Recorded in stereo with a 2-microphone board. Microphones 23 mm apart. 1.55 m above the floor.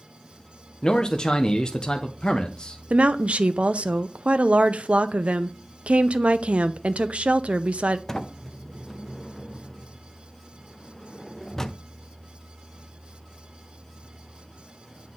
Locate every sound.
0.8 s a man speaking: 40° left (ahead or behind), 0.6 m
2.9 s a woman speaking: 75° right (ahead or behind), 0.5 m
8.1 s a sliding door: 20° left (ahead or behind), 0.5 m